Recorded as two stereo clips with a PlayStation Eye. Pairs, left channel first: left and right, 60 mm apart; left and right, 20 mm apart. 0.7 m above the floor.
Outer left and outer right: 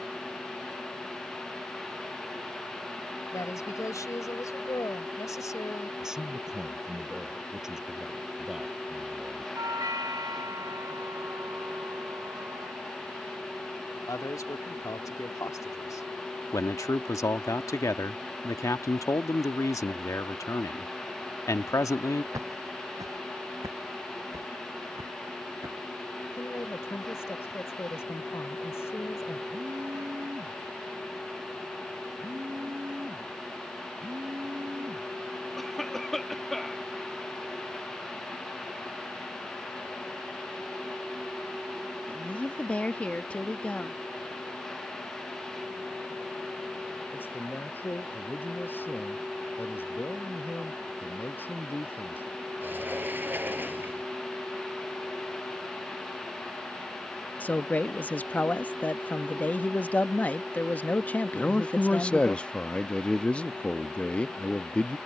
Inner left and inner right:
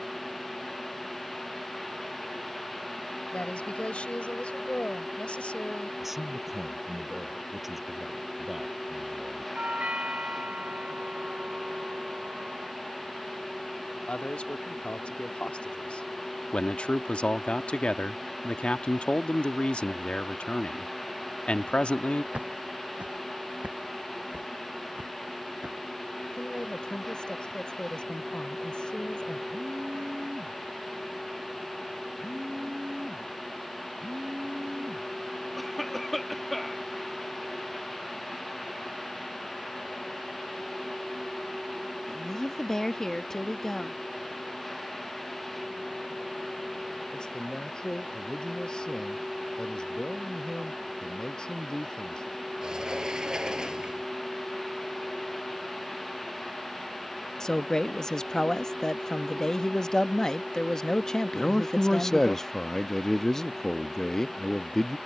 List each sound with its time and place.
3.3 s a woman speaking: 65° left (ahead or behind)
6.0 s a man speaking: 10° right (ahead or behind)
9.6 s a doorbell: 75° right (ahead or behind)
14.1 s a man speaking: 65° left (ahead or behind)
16.5 s a man speaking: 60° left (ahead or behind)
22.3 s footsteps: 65° right (ahead or behind); by 25.8 s 80° right
26.3 s a woman speaking: 50° left (ahead or behind)
29.5 s a phone buzzing: 35° right (ahead or behind)
35.6 s a cough: 5° left (ahead or behind)
42.1 s a woman speaking: 20° left (ahead or behind)
47.1 s a man speaking: 35° left (ahead or behind)
52.6 s a sliding door: 35° right (ahead or behind)
57.4 s a man speaking: 25° left (ahead or behind)
61.4 s a man speaking: 20° left (ahead or behind)